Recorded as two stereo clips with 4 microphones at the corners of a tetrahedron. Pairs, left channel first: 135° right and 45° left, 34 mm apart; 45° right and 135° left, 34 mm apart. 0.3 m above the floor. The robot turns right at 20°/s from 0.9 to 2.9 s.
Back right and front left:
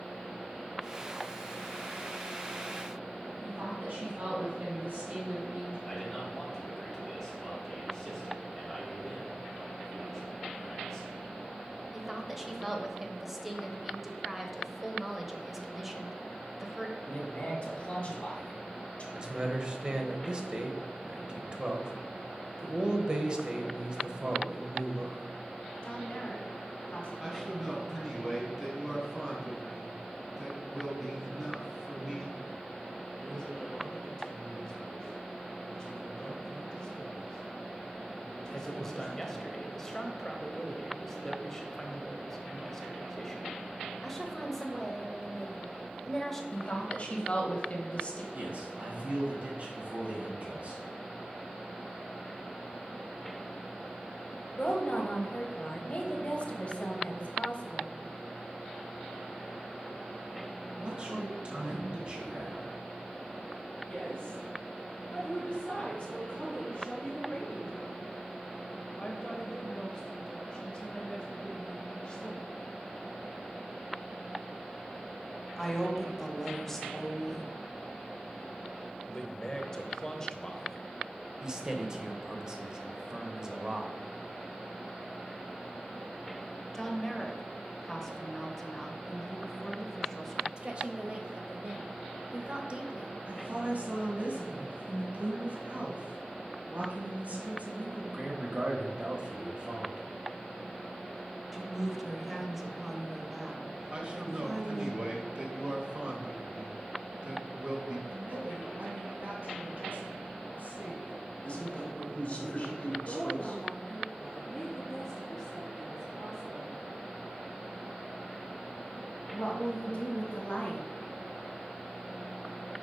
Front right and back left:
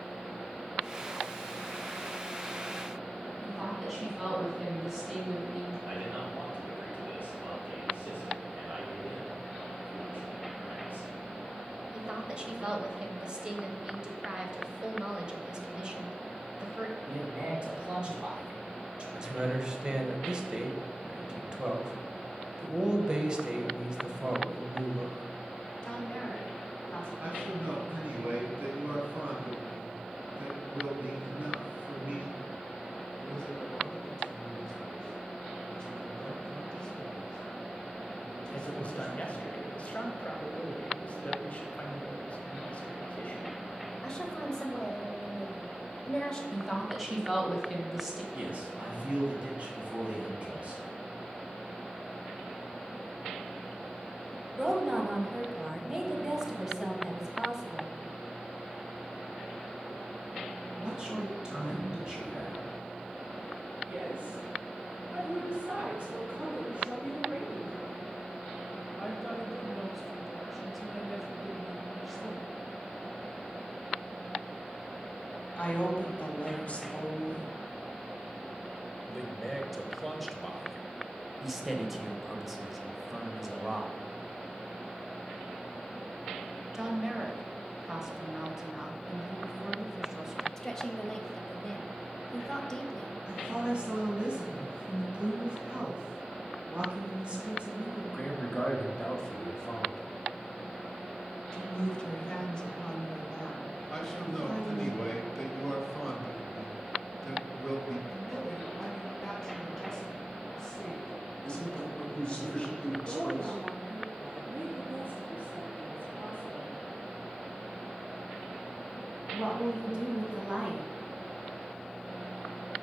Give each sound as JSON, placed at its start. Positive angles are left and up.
{"t": 3.4, "sound": "a woman speaking", "azimuth_deg": 55, "distance_m": 2.0}
{"t": 5.8, "sound": "a man speaking", "azimuth_deg": 150, "distance_m": 3.5}
{"t": 11.9, "sound": "a woman speaking", "azimuth_deg": 130, "distance_m": 1.0}
{"t": 17.1, "sound": "a man speaking", "azimuth_deg": -175, "distance_m": 2.5}
{"t": 19.1, "sound": "a man speaking", "azimuth_deg": 95, "distance_m": 1.1}
{"t": 25.8, "sound": "a woman speaking", "azimuth_deg": -105, "distance_m": 1.9}
{"t": 27.2, "sound": "a man speaking", "azimuth_deg": 145, "distance_m": 3.0}
{"t": 33.2, "sound": "a man speaking", "azimuth_deg": -90, "distance_m": 1.7}
{"t": 38.5, "sound": "a man speaking", "azimuth_deg": -65, "distance_m": 1.2}
{"t": 44.0, "sound": "a woman speaking", "azimuth_deg": -75, "distance_m": 0.8}
{"t": 46.5, "sound": "a woman speaking", "azimuth_deg": -145, "distance_m": 1.8}
{"t": 48.3, "sound": "a man speaking", "azimuth_deg": 90, "distance_m": 2.5}
{"t": 54.6, "sound": "a woman speaking", "azimuth_deg": -160, "distance_m": 1.2}
{"t": 60.8, "sound": "a man speaking", "azimuth_deg": 85, "distance_m": 1.4}
{"t": 63.9, "sound": "a woman speaking", "azimuth_deg": -175, "distance_m": 3.0}
{"t": 69.0, "sound": "a woman speaking", "azimuth_deg": -140, "distance_m": 1.0}
{"t": 75.6, "sound": "a woman speaking", "azimuth_deg": -60, "distance_m": 1.1}
{"t": 79.1, "sound": "a man speaking", "azimuth_deg": -145, "distance_m": 0.9}
{"t": 81.4, "sound": "a man speaking", "azimuth_deg": 65, "distance_m": 0.9}
{"t": 86.7, "sound": "a woman speaking", "azimuth_deg": 180, "distance_m": 0.9}
{"t": 90.6, "sound": "a woman speaking", "azimuth_deg": 20, "distance_m": 1.0}
{"t": 93.3, "sound": "a woman speaking", "azimuth_deg": 80, "distance_m": 1.9}
{"t": 98.1, "sound": "a man speaking", "azimuth_deg": 15, "distance_m": 1.2}
{"t": 101.5, "sound": "a woman speaking", "azimuth_deg": -30, "distance_m": 0.9}
{"t": 103.9, "sound": "a man speaking", "azimuth_deg": 35, "distance_m": 1.2}
{"t": 108.1, "sound": "a woman speaking", "azimuth_deg": 30, "distance_m": 2.5}
{"t": 111.4, "sound": "a man speaking", "azimuth_deg": -105, "distance_m": 2.0}
{"t": 113.0, "sound": "a woman speaking", "azimuth_deg": 160, "distance_m": 3.5}
{"t": 119.3, "sound": "a woman speaking", "azimuth_deg": -170, "distance_m": 2.0}